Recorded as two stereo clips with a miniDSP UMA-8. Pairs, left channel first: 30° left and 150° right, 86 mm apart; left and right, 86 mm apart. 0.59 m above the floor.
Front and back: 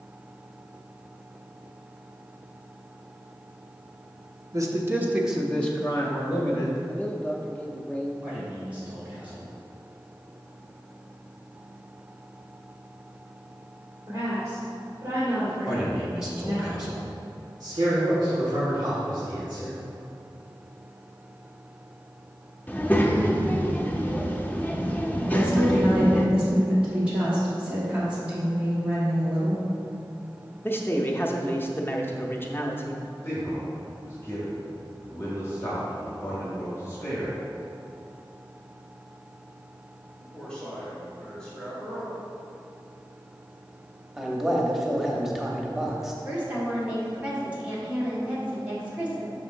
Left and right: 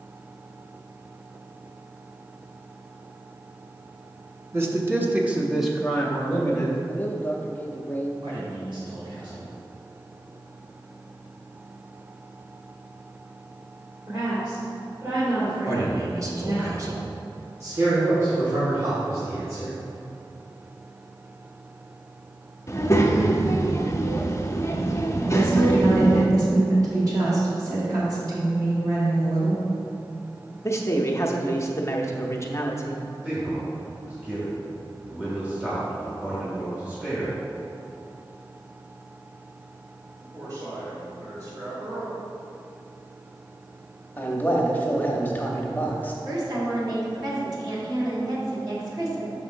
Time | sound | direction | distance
4.5 | a man speaking | 135° right | 0.9 m
6.9 | a man speaking | 70° left | 0.6 m
8.2 | a man speaking | 80° right | 2 m
14.1 | a woman speaking | 110° right | 2 m
15.7 | a man speaking | 70° right | 1.5 m
17.6 | a man speaking | 130° right | 2 m
22.7 | a child speaking | 80° left | 0.6 m
25.3 | a woman speaking | 80° right | 1.6 m
30.6 | a man speaking | 70° left | 0.6 m
33.2 | a man speaking | 20° right | 2.0 m
40.1 | a man speaking | 50° right | 1.9 m
44.2 | a man speaking | 125° left | 0.9 m
46.2 | a woman speaking | 80° right | 1.8 m